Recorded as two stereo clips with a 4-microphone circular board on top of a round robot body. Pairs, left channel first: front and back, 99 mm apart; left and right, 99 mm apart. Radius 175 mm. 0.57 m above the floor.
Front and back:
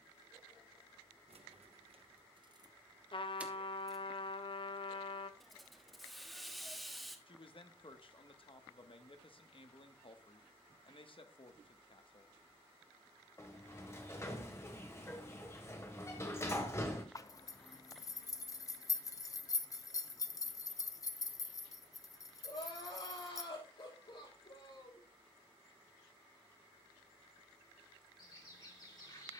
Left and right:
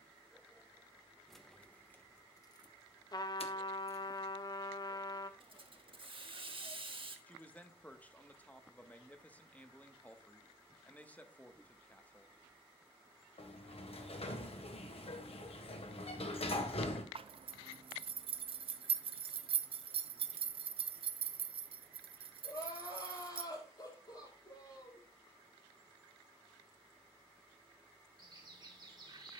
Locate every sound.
1.3 s keys jangling: straight behind, 1.5 m; by 4.0 s 90° left, 1.5 m
3.1 s a trumpet: 35° left, 0.7 m
5.4 s a hiss: 90° right, 1.5 m
7.3 s a man speaking: 15° left, 1.3 m
13.4 s a sliding door: 65° left, 1.3 m
17.1 s a zipper: 60° right, 0.6 m
22.4 s crying: 40° left, 8 m
28.2 s a bird: 45° right, 3 m